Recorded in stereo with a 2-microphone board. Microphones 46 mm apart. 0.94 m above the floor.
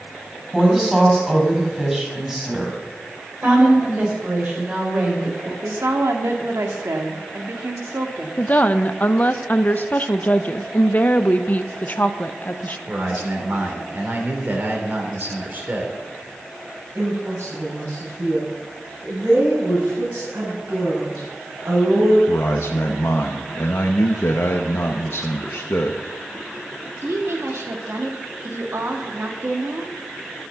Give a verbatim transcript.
Pour the sauce over the fish and stir. Salmon in desperation now reigned. The Sawa heard what I said and became sulky. The Dun, unless under special judges, invariably beats the chocolate at the sh- Rise met mine, and I knew that I had not misunderstood. Impossible, my Sophia. They would fix a bird, a lower... Rise met mine, and I knew that I had not misunderstood. Do you think I should have done it if you all had not been there?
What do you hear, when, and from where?
0.5 s a woman speaking: 10° right (ahead or behind), 4.5 m
3.4 s a woman speaking: 45° right (ahead or behind), 5 m
5.6 s a woman speaking: 80° right, 1.6 m
8.4 s a woman speaking: 35° left (ahead or behind), 0.6 m
12.9 s a man speaking: 40° right (ahead or behind), 3 m
16.9 s a woman speaking: 70° right (ahead or behind), 6.5 m
22.3 s a man speaking: 65° left (ahead or behind), 0.8 m
27.0 s a woman speaking: 70° right (ahead or behind), 1.8 m